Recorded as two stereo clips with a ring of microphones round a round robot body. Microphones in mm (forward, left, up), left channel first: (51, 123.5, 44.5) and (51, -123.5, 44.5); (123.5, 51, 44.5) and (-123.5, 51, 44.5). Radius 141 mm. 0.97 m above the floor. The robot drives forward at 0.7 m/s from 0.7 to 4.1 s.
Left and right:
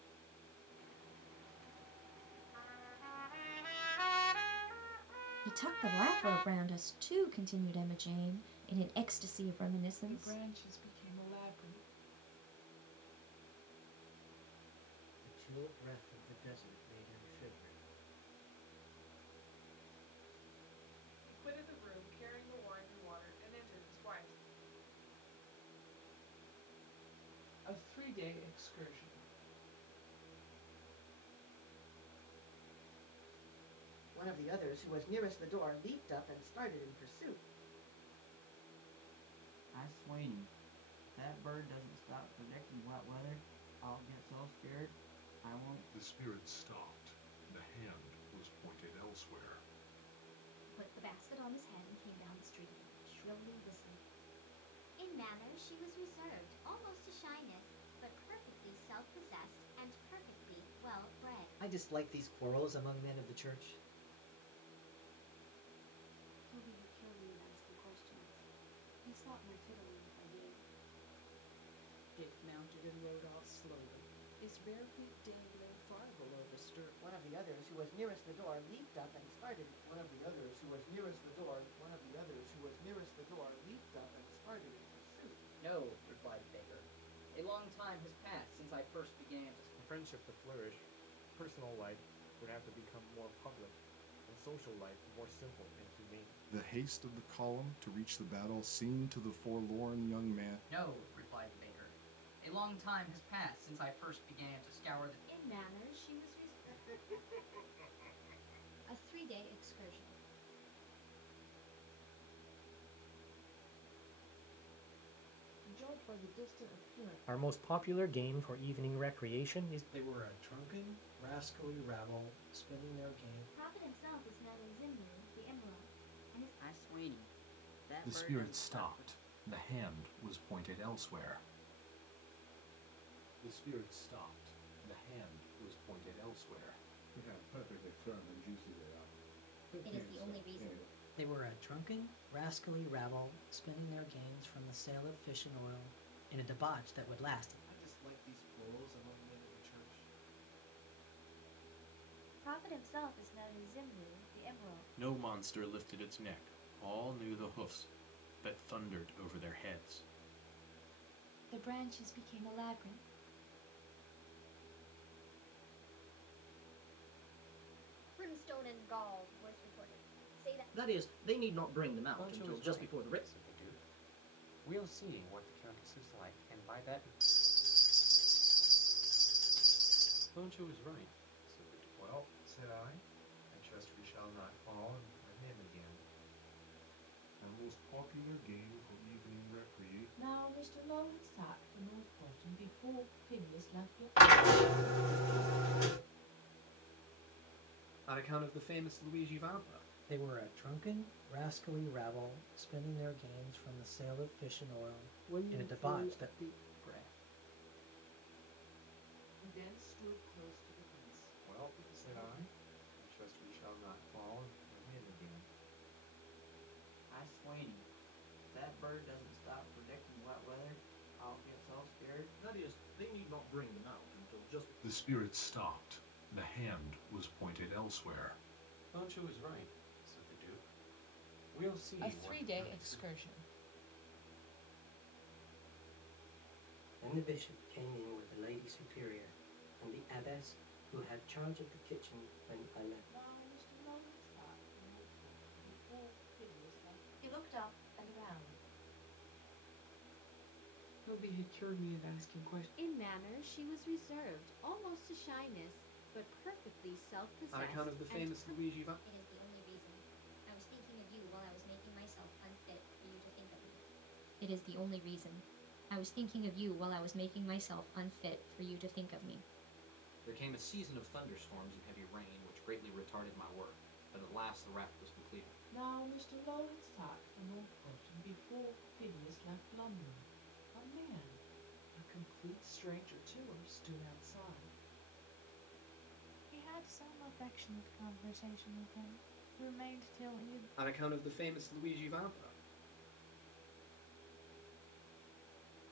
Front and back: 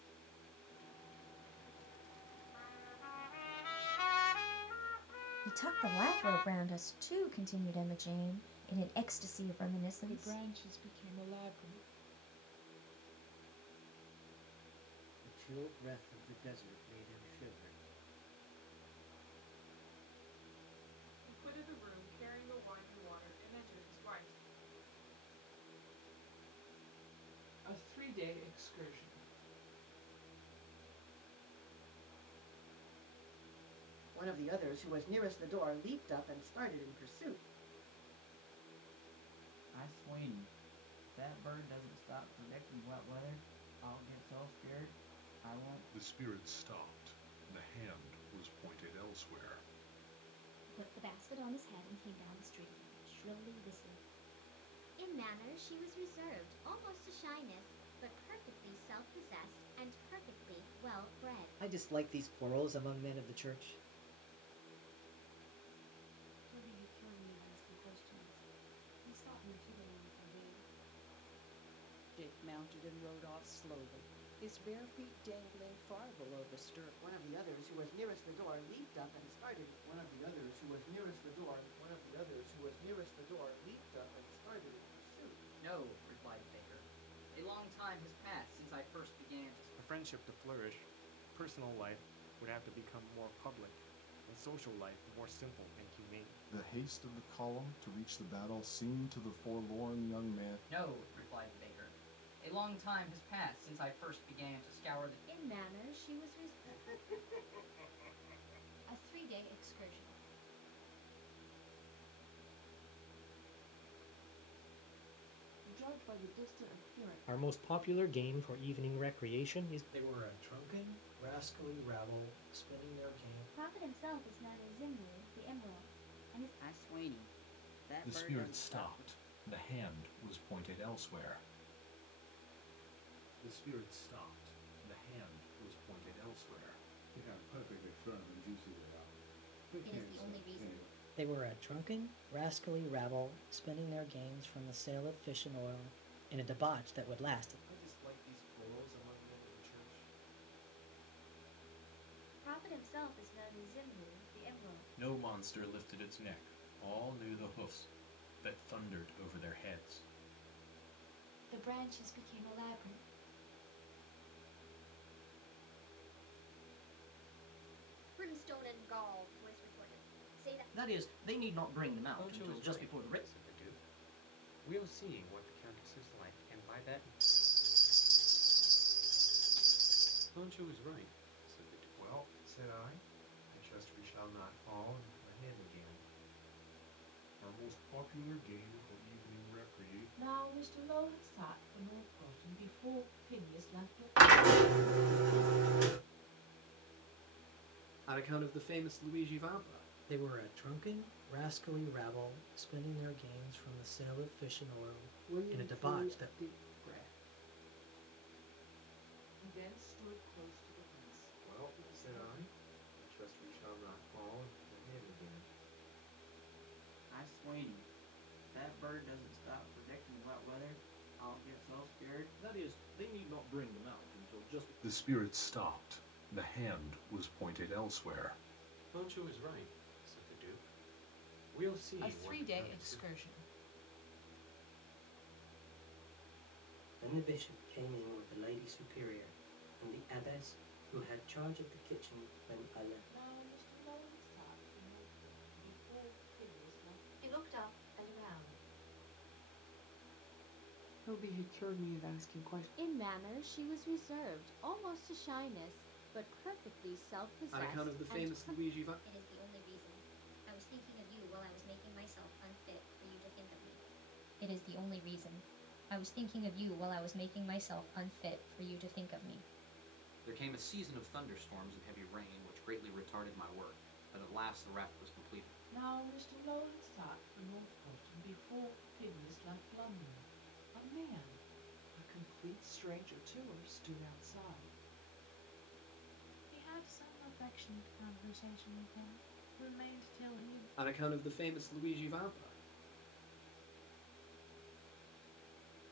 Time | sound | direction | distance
2.5 | a trumpet | straight ahead | 1.8 m
5.5 | a woman speaking | 55° right | 0.7 m
10.1 | a woman speaking | 110° left | 1.1 m
15.2 | a man speaking | 130° left | 1.4 m
21.3 | a woman speaking | 175° left | 3 m
27.6 | a woman speaking | 160° left | 1.6 m
34.1 | a man speaking | 140° left | 1.3 m
39.7 | a man speaking | 130° right | 0.6 m
45.9 | a man speaking | 140° left | 0.8 m
50.7 | a woman speaking | 115° left | 1.0 m
55.0 | a woman speaking | 130° left | 1.0 m
61.6 | a man speaking | 130° left | 0.9 m
66.5 | a woman speaking | 175° right | 2 m
72.2 | a woman speaking | 90° left | 0.8 m
77.0 | a man speaking | 175° right | 0.9 m
79.8 | a man speaking | 170° left | 2 m
81.8 | a man speaking | 165° right | 1.2 m
85.6 | a man speaking | 155° right | 2.5 m
89.8 | a man speaking | 170° left | 0.5 m
96.5 | a man speaking | 65° right | 0.5 m
100.7 | a man speaking | 95° left | 1.8 m
105.3 | a woman speaking | 135° left | 1.3 m
106.6 | laughter | 80° left | 1.7 m
108.9 | a woman speaking | 155° right | 1.5 m
115.7 | a woman speaking | straight behind | 0.7 m
117.3 | a man speaking | 20° left | 0.5 m
119.9 | a man speaking | straight behind | 1.9 m
123.5 | a woman speaking | 135° left | 1.3 m
126.6 | a man speaking | 50° left | 0.6 m
128.0 | a man speaking | 30° right | 0.6 m
133.4 | a man speaking | 160° right | 2 m
137.2 | a man speaking | 155° left | 1.2 m
139.8 | a woman speaking | 160° right | 1.9 m
141.2 | a man speaking | 115° left | 0.6 m
147.7 | a man speaking | straight behind | 1.9 m
152.3 | a woman speaking | 15° left | 0.9 m
155.0 | a man speaking | straight ahead | 0.8 m
161.5 | a woman speaking | straight behind | 1.6 m
168.2 | a woman speaking | 170° left | 0.8 m
170.7 | a man speaking | 150° right | 1.1 m
172.2 | a man speaking | 20° left | 0.8 m
177.2 | a bell | straight behind | 1.5 m
180.3 | a man speaking | 175° left | 0.7 m
182.0 | a man speaking | 175° left | 3 m
187.4 | a man speaking | 40° left | 1.1 m
190.2 | a woman speaking | 160° left | 2.5 m
194.2 | a drill | 155° left | 1.8 m
198.1 | a man speaking | 170° left | 1.1 m
200.1 | a man speaking | 170° right | 0.8 m
205.3 | a woman speaking | 165° left | 0.8 m
209.4 | a woman speaking | 135° left | 1.8 m
211.4 | a man speaking | 165° left | 2.5 m
217.1 | a man speaking | 145° left | 1.7 m
222.4 | a man speaking | 130° left | 1.4 m
224.8 | a man speaking | 105° left | 1.3 m
228.9 | a man speaking | 165° left | 1.7 m
232.0 | a woman speaking | 20° left | 0.9 m
237.0 | a man speaking | 170° left | 2.5 m
243.1 | a woman speaking | 175° left | 2 m
247.2 | a woman speaking | 165° left | 2.5 m
251.1 | a woman speaking | 75° left | 1.0 m
252.8 | a woman speaking | 115° left | 0.5 m
257.5 | a man speaking | 165° left | 1.3 m
259.1 | a woman speaking | 145° left | 1.7 m
264.4 | a woman speaking | 130° right | 0.9 m
270.3 | a man speaking | 145° left | 1.2 m
275.7 | a woman speaking | 155° left | 2.5 m
280.7 | a woman speaking | 165° left | 1.4 m
286.5 | a woman speaking | 15° left | 1.1 m
290.8 | a man speaking | 60° left | 1.2 m